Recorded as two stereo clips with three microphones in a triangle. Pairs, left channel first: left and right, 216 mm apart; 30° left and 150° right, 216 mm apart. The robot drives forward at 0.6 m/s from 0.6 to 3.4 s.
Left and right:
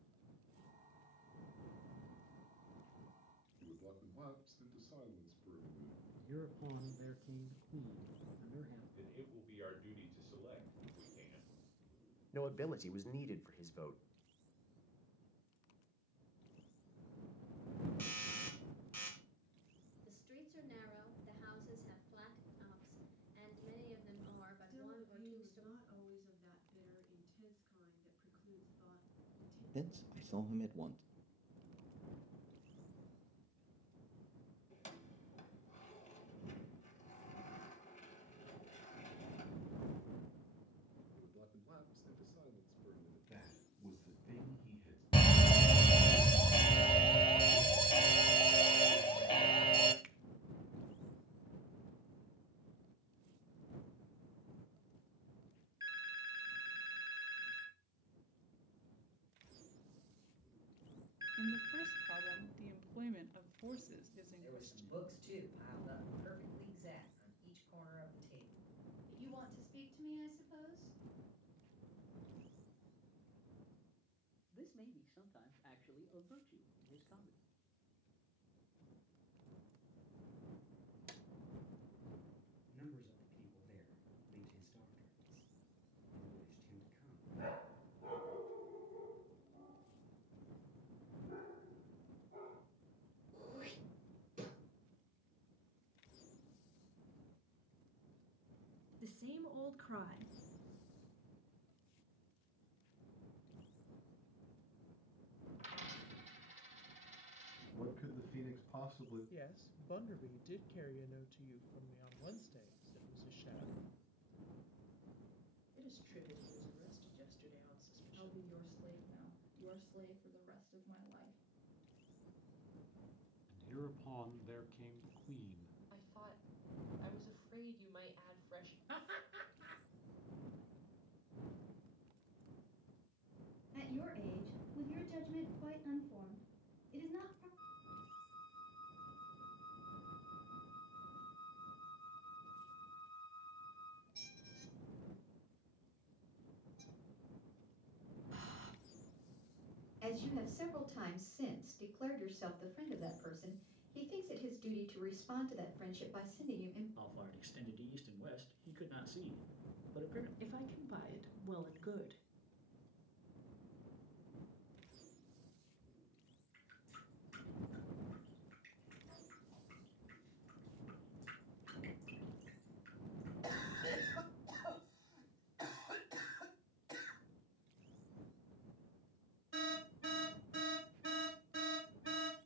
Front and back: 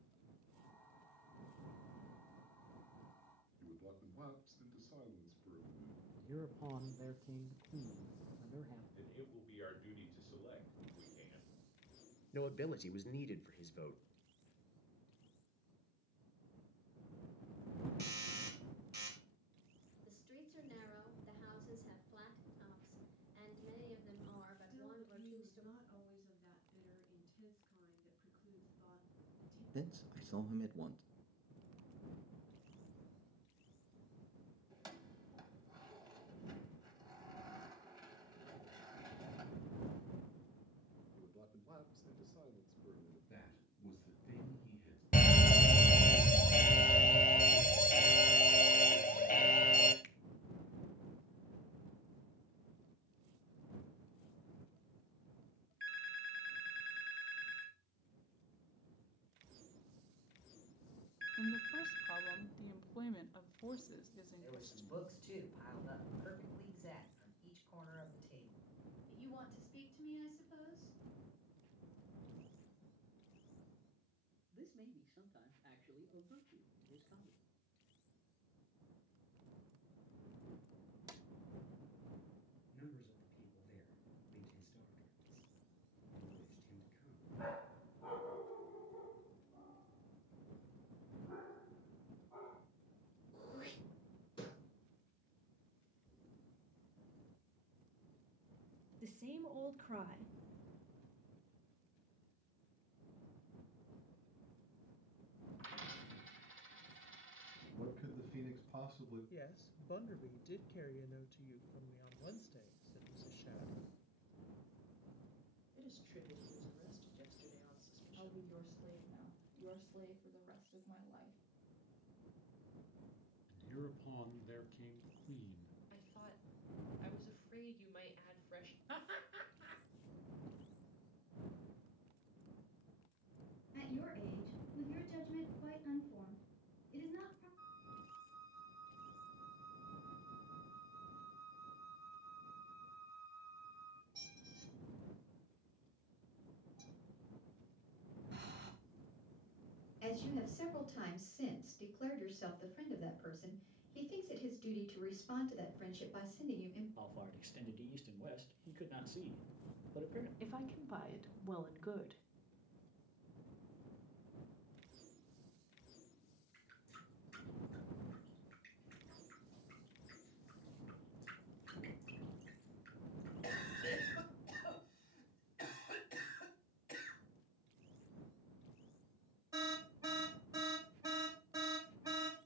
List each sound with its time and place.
3.6 s a man speaking: 155° right, 4 m
6.1 s a man speaking: 75° right, 0.9 m
8.9 s a man speaking: 30° right, 8.5 m
12.3 s a man speaking: 15° left, 0.8 m
18.0 s a doorbell: 170° left, 3 m
20.1 s a woman speaking: 130° right, 4 m
24.6 s a woman speaking: 15° right, 9 m
29.7 s a man speaking: 150° right, 0.6 m
34.7 s keys jangling: 140° left, 1.2 m
41.2 s a man speaking: 80° right, 2.5 m
43.3 s a man speaking: 10° right, 7 m
45.1 s a fire alarm: 40° left, 0.9 m
50.0 s a finger snap: 5° right, 1.0 m
55.8 s a phone ringing: 160° right, 2.0 m
61.4 s a woman speaking: 40° right, 1.0 m
64.4 s a man speaking: 55° right, 7 m
69.1 s a woman speaking: 30° right, 8 m
74.5 s a man speaking: 175° left, 1.4 m
81.1 s a drawer: 85° right, 1.5 m
82.7 s a man speaking: 10° right, 5.5 m
87.4 s a dog barking: 50° right, 7.5 m
93.3 s throat clearing: 40° right, 7 m
99.0 s a woman speaking: 95° right, 1.7 m
105.6 s a dropped coin: 145° right, 5.5 m
107.8 s a man speaking: 170° left, 4 m
109.3 s a woman speaking: 55° left, 0.6 m
115.7 s a woman speaking: 125° right, 3.5 m
118.2 s a woman speaking: 125° right, 3.5 m
123.5 s a man speaking: 5° left, 1.4 m
125.9 s a woman speaking: 20° right, 3 m
128.9 s laughter: 125° right, 1.7 m
133.7 s a woman speaking: 10° right, 8 m
137.6 s a flute: 75° right, 1.4 m
144.2 s a squeak: 85° right, 1.2 m
148.3 s breathing: 110° right, 1.9 m
150.0 s a woman speaking: 30° right, 8.5 m
157.0 s a man speaking: 100° right, 2 m
160.4 s a woman speaking: 65° right, 2 m
166.5 s a running tap: 10° right, 8 m
173.4 s a cough: 20° right, 4 m
179.5 s an alarm: 75° right, 5 m